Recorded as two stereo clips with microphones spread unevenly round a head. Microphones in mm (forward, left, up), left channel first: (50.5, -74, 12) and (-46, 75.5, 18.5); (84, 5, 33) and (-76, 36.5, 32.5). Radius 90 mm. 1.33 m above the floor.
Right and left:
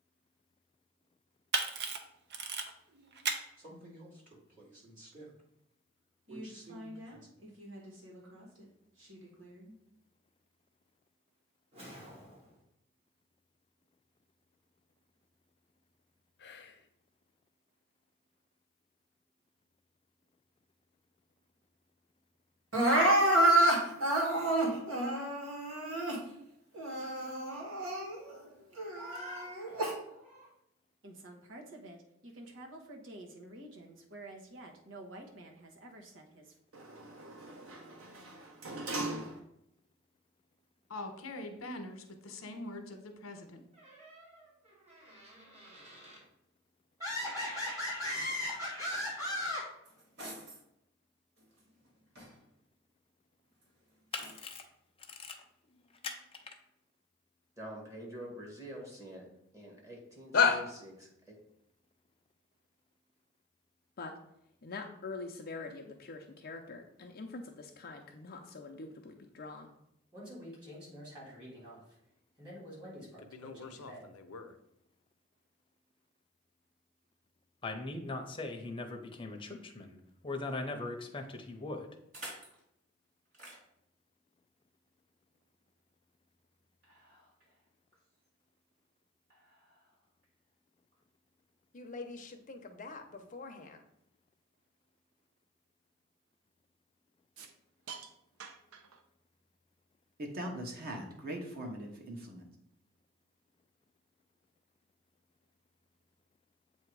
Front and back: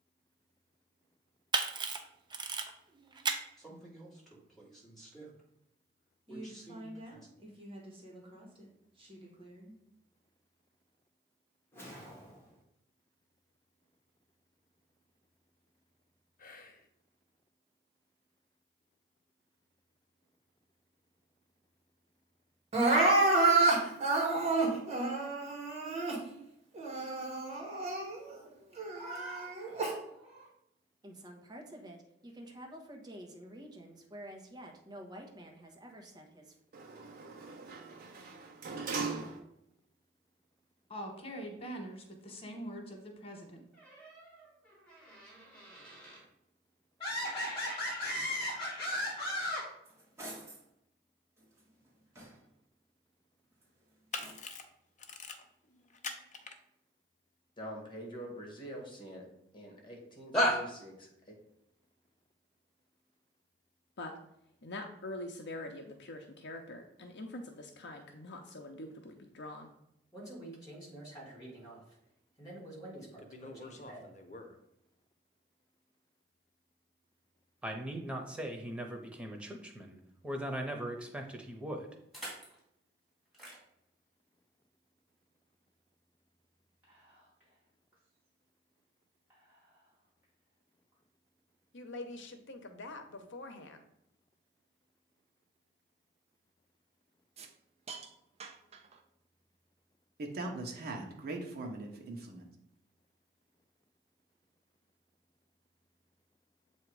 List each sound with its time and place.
1.5 s a camera shutter: 110° left, 0.7 m
3.6 s a man speaking: 75° left, 3 m
6.3 s a woman speaking: 110° left, 1.7 m
11.7 s a whoosh: 65° left, 2.0 m
16.4 s whispering: 45° right, 0.8 m
22.7 s crying: 115° left, 1.6 m
28.9 s a cat meowing: 85° left, 3 m
31.0 s a woman speaking: 100° left, 1.1 m
36.7 s a sliding door: 135° left, 1.1 m
40.9 s a woman speaking: 70° right, 0.9 m
43.7 s a squeak: 70° left, 2.5 m
47.0 s laughter: 50° left, 1.4 m
49.9 s cutlery clinking: 95° left, 1.6 m
54.1 s a camera shutter: 15° right, 0.6 m
57.6 s a man speaking: 50° left, 1.7 m
60.3 s a shout: 85° right, 0.6 m
64.0 s a woman speaking: 25° right, 0.6 m
70.1 s a man speaking: 55° left, 3 m
73.1 s a man speaking: 65° right, 0.7 m
77.6 s a man speaking: 110° right, 0.7 m
82.1 s crushing: 80° left, 2.5 m
86.8 s whispering: 90° left, 2.5 m
91.7 s a woman speaking: 10° right, 0.8 m
97.4 s a hiss: 115° left, 0.7 m
100.2 s a man speaking: 155° left, 1.0 m